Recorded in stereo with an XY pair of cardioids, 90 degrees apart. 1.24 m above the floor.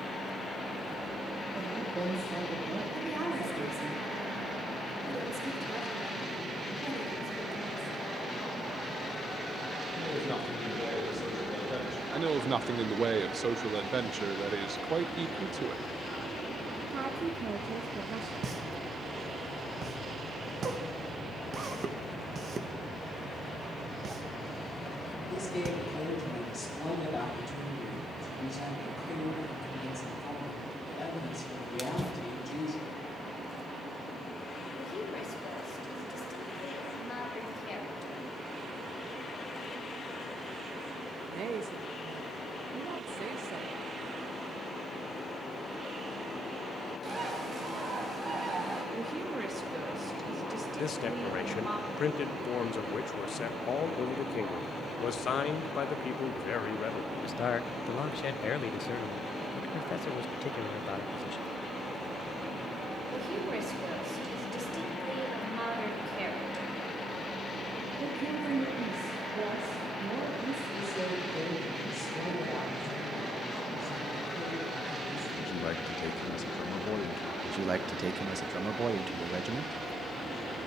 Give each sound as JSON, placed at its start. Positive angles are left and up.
{"t": 1.5, "sound": "a woman speaking", "azimuth_deg": -25, "distance_m": 2.0}
{"t": 2.9, "sound": "a woman speaking", "azimuth_deg": -30, "distance_m": 4.0}
{"t": 9.9, "sound": "a man speaking", "azimuth_deg": 5, "distance_m": 7.0}
{"t": 12.1, "sound": "a man speaking", "azimuth_deg": -45, "distance_m": 0.5}
{"t": 16.9, "sound": "a woman speaking", "azimuth_deg": -55, "distance_m": 1.0}
{"t": 18.4, "sound": "a pop", "azimuth_deg": -55, "distance_m": 1.6}
{"t": 25.3, "sound": "a woman speaking", "azimuth_deg": 30, "distance_m": 7.0}
{"t": 31.8, "sound": "a splash", "azimuth_deg": -5, "distance_m": 1.6}
{"t": 34.8, "sound": "a woman speaking", "azimuth_deg": 40, "distance_m": 3.5}
{"t": 41.3, "sound": "a woman speaking", "azimuth_deg": -65, "distance_m": 1.3}
{"t": 47.0, "sound": "a bird", "azimuth_deg": -40, "distance_m": 4.0}
{"t": 48.9, "sound": "a woman speaking", "azimuth_deg": -20, "distance_m": 2.5}
{"t": 50.8, "sound": "a man speaking", "azimuth_deg": 60, "distance_m": 0.9}
{"t": 57.1, "sound": "a man speaking", "azimuth_deg": 60, "distance_m": 0.6}
{"t": 63.1, "sound": "a woman speaking", "azimuth_deg": -35, "distance_m": 4.5}
{"t": 68.0, "sound": "a woman speaking", "azimuth_deg": -55, "distance_m": 2.0}
{"t": 70.7, "sound": "a woman speaking", "azimuth_deg": -5, "distance_m": 8.5}
{"t": 75.4, "sound": "a man speaking", "azimuth_deg": 70, "distance_m": 0.9}
{"t": 77.4, "sound": "a man speaking", "azimuth_deg": -40, "distance_m": 0.8}